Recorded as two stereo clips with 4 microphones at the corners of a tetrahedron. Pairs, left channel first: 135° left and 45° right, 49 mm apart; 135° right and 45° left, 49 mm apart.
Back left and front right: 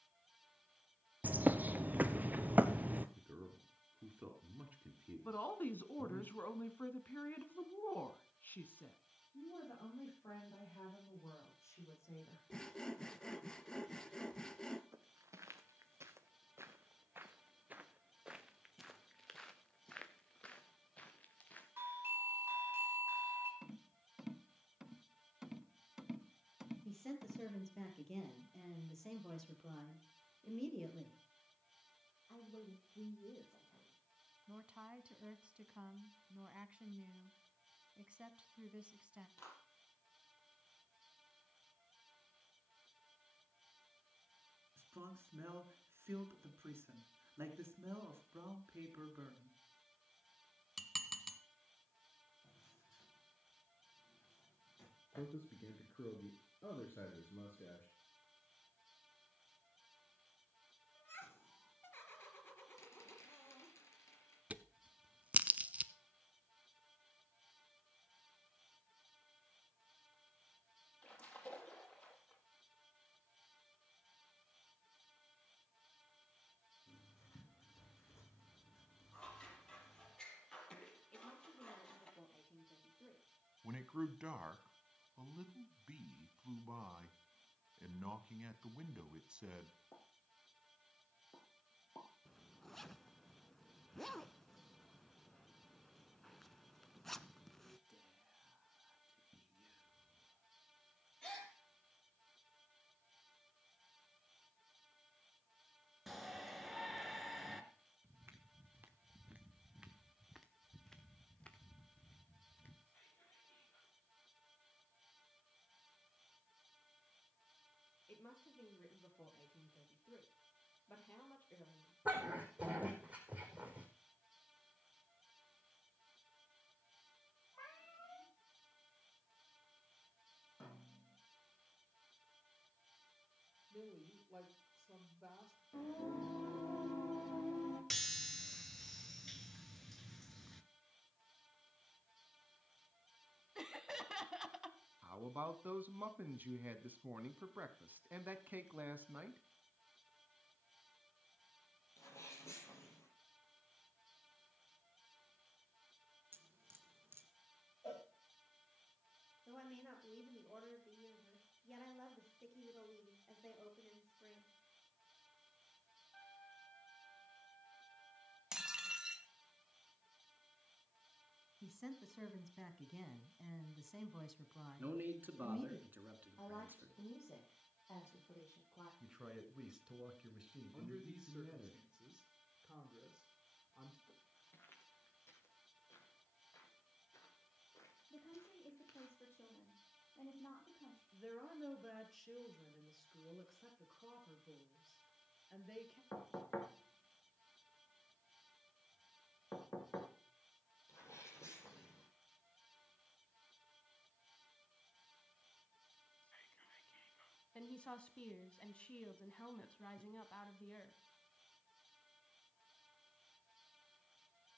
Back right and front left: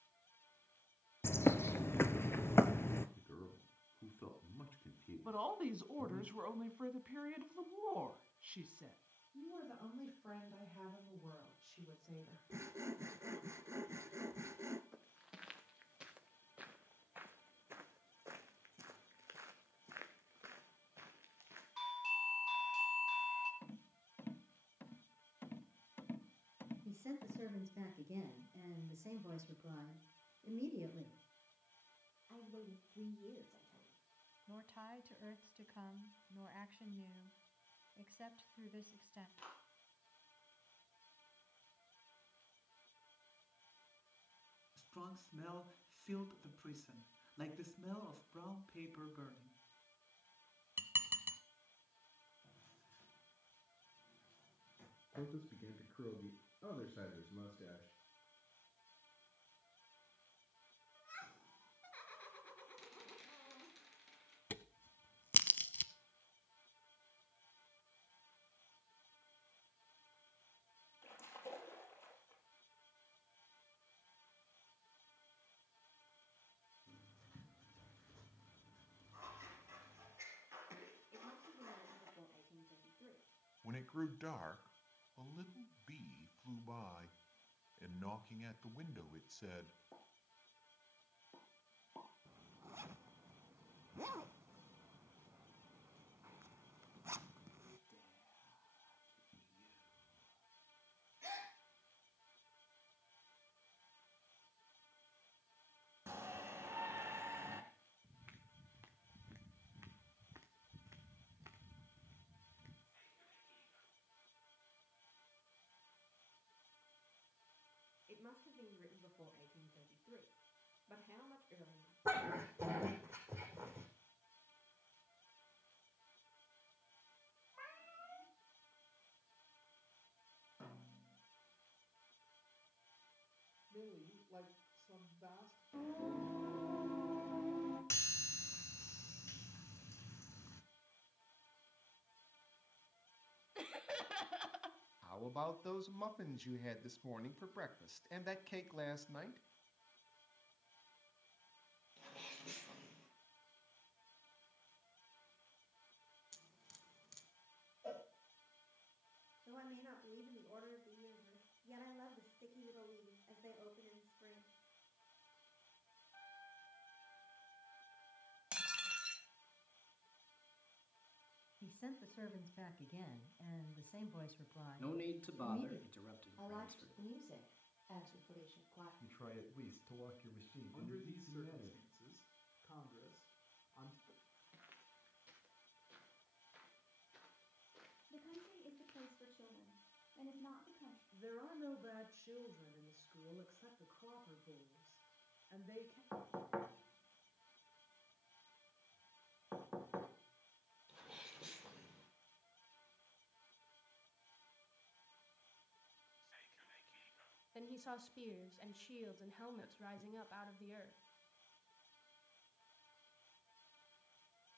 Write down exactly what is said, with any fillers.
The girl, who felt much But confused, all these only orders were only for the period of the war, she said. You are the only friend I have in the world, she would say to her. He sent the servants back again, and the same voice replied, "Immediately." I've waited three years, I tell you. Nor tie to earths to come, nor action new, except through this extent. A strong smell filled the prison, like the smell of brown paper burning. Porthos began to curl the other side of his mustache. It must have been before eighteen thirty-three. When it grew dark, a little bee flew by, and knocking at the window it said, It must have been written before eighteen thirty-three, but how much earlier? Lily, like some vast... How about those muffins you had this morning for breakfast, and that cake last night? Though I may not believe in the order of the universe, yet I love the sticky little leaves as they open in spring. He sent the servants back again, and the same voice replied, "No need to bother," interrupted I Ransford. I like music, answered Felicia quietly. You try at least to lock your machine. Under these circumstances, Congress, on... The country is the place for children, and if not the country... There are no bad children in the school except the Crawford boys, and they can... Then he saw spears and shields and helmets rising up out of the earth.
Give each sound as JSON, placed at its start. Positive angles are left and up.
{"t": 1.2, "sound": "a bird", "azimuth_deg": -100, "distance_m": 0.8}
{"t": 3.2, "sound": "a man speaking", "azimuth_deg": -95, "distance_m": 1.9}
{"t": 5.2, "sound": "a woman speaking", "azimuth_deg": 100, "distance_m": 1.4}
{"t": 9.3, "sound": "a woman speaking", "azimuth_deg": 150, "distance_m": 8.5}
{"t": 12.5, "sound": "sawing", "azimuth_deg": 60, "distance_m": 0.9}
{"t": 14.9, "sound": "footsteps", "azimuth_deg": -40, "distance_m": 1.8}
{"t": 21.8, "sound": "a doorbell", "azimuth_deg": -40, "distance_m": 3.0}
{"t": 23.6, "sound": "a rattle", "azimuth_deg": -120, "distance_m": 0.7}
{"t": 26.9, "sound": "a woman speaking", "azimuth_deg": 50, "distance_m": 4.0}
{"t": 32.3, "sound": "a woman speaking", "azimuth_deg": 130, "distance_m": 7.5}
{"t": 34.5, "sound": "a woman speaking", "azimuth_deg": 5, "distance_m": 1.2}
{"t": 39.4, "sound": "a clap", "azimuth_deg": 165, "distance_m": 5.5}
{"t": 44.8, "sound": "a man speaking", "azimuth_deg": -40, "distance_m": 2.5}
{"t": 50.8, "sound": "dishes clattering", "azimuth_deg": 45, "distance_m": 1.1}
{"t": 52.4, "sound": "a drawer", "azimuth_deg": 165, "distance_m": 7.5}
{"t": 55.2, "sound": "a man speaking", "azimuth_deg": 170, "distance_m": 3.0}
{"t": 61.0, "sound": "laughter", "azimuth_deg": 175, "distance_m": 4.5}
{"t": 62.8, "sound": "a rattle", "azimuth_deg": 140, "distance_m": 4.0}
{"t": 64.5, "sound": "a crack", "azimuth_deg": -100, "distance_m": 0.6}
{"t": 71.0, "sound": "a splash", "azimuth_deg": -165, "distance_m": 3.0}
{"t": 76.9, "sound": "writing", "azimuth_deg": 150, "distance_m": 7.5}
{"t": 79.1, "sound": "scissors", "azimuth_deg": 60, "distance_m": 4.5}
{"t": 81.1, "sound": "a woman speaking", "azimuth_deg": 70, "distance_m": 4.5}
{"t": 83.6, "sound": "a man speaking", "azimuth_deg": -45, "distance_m": 1.1}
{"t": 89.9, "sound": "a pop", "azimuth_deg": 160, "distance_m": 3.5}
{"t": 92.2, "sound": "a zipper", "azimuth_deg": 50, "distance_m": 0.6}
{"t": 97.9, "sound": "whispering", "azimuth_deg": -130, "distance_m": 1.9}
{"t": 101.2, "sound": "a gasp", "azimuth_deg": 60, "distance_m": 6.0}
{"t": 106.1, "sound": "a shout", "azimuth_deg": 45, "distance_m": 2.5}
{"t": 108.0, "sound": "footsteps", "azimuth_deg": -10, "distance_m": 1.8}
{"t": 112.8, "sound": "whispering", "azimuth_deg": 180, "distance_m": 7.0}
{"t": 118.1, "sound": "a woman speaking", "azimuth_deg": 85, "distance_m": 3.5}
{"t": 122.0, "sound": "a dog barking", "azimuth_deg": 15, "distance_m": 4.5}
{"t": 127.5, "sound": "a cat meowing", "azimuth_deg": 145, "distance_m": 6.5}
{"t": 130.6, "sound": "a snare drum", "azimuth_deg": 165, "distance_m": 8.0}
{"t": 133.7, "sound": "a woman speaking", "azimuth_deg": 35, "distance_m": 5.5}
{"t": 135.7, "sound": "singing", "azimuth_deg": 145, "distance_m": 9.0}
{"t": 137.9, "sound": "a chime", "azimuth_deg": -140, "distance_m": 0.9}
{"t": 143.6, "sound": "laughter", "azimuth_deg": 10, "distance_m": 1.1}
{"t": 145.0, "sound": "a man speaking", "azimuth_deg": -50, "distance_m": 1.2}
{"t": 152.0, "sound": "a sneeze", "azimuth_deg": 150, "distance_m": 6.0}
{"t": 156.3, "sound": "dripping", "azimuth_deg": -50, "distance_m": 1.9}
{"t": 157.8, "sound": "a cowbell", "azimuth_deg": 145, "distance_m": 9.0}
{"t": 159.5, "sound": "a woman speaking", "azimuth_deg": 50, "distance_m": 4.5}
{"t": 166.1, "sound": "a trumpet", "azimuth_deg": -160, "distance_m": 2.0}
{"t": 168.5, "sound": "dishes clattering", "azimuth_deg": 10, "distance_m": 0.9}
{"t": 171.6, "sound": "a woman speaking", "azimuth_deg": -130, "distance_m": 1.2}
{"t": 174.8, "sound": "a man speaking", "azimuth_deg": -80, "distance_m": 1.8}
{"t": 176.4, "sound": "a woman speaking", "azimuth_deg": 165, "distance_m": 8.5}
{"t": 179.0, "sound": "a man speaking", "azimuth_deg": -115, "distance_m": 2.5}
{"t": 180.7, "sound": "a man speaking", "azimuth_deg": -125, "distance_m": 2.0}
{"t": 184.1, "sound": "footsteps", "azimuth_deg": 90, "distance_m": 5.0}
{"t": 188.1, "sound": "a woman speaking", "azimuth_deg": 175, "distance_m": 7.0}
{"t": 191.1, "sound": "a woman speaking", "azimuth_deg": 45, "distance_m": 3.5}
{"t": 196.1, "sound": "knocking", "azimuth_deg": 120, "distance_m": 2.5}
{"t": 200.9, "sound": "a sneeze", "azimuth_deg": 120, "distance_m": 7.0}
{"t": 206.2, "sound": "whispering", "azimuth_deg": 150, "distance_m": 1.1}
{"t": 207.6, "sound": "a woman speaking", "azimuth_deg": 145, "distance_m": 1.0}